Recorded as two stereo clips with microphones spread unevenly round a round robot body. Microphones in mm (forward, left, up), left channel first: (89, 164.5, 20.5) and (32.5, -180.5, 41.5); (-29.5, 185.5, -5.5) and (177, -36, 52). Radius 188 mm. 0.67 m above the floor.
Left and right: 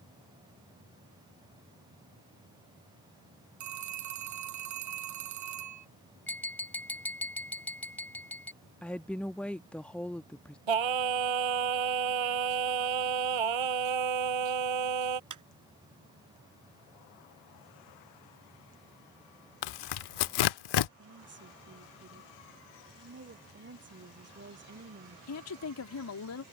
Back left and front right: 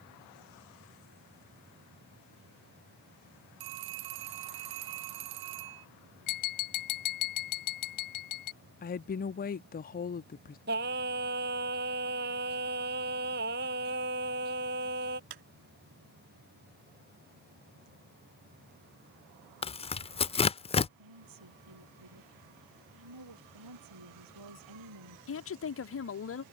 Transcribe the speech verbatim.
I had been awake the whole of the preceding Can't you think of him a little?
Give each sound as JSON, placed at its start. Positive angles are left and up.
{"t": 3.6, "sound": "a phone ringing", "azimuth_deg": -60}
{"t": 6.3, "sound": "tapping", "azimuth_deg": 165}
{"t": 8.8, "sound": "a woman speaking", "azimuth_deg": 165}
{"t": 10.7, "sound": "singing", "azimuth_deg": -110}
{"t": 15.3, "sound": "a clap", "azimuth_deg": -65}
{"t": 19.6, "sound": "tearing paper", "azimuth_deg": 60}
{"t": 21.0, "sound": "a woman speaking", "azimuth_deg": -40}
{"t": 25.3, "sound": "a woman speaking", "azimuth_deg": 115}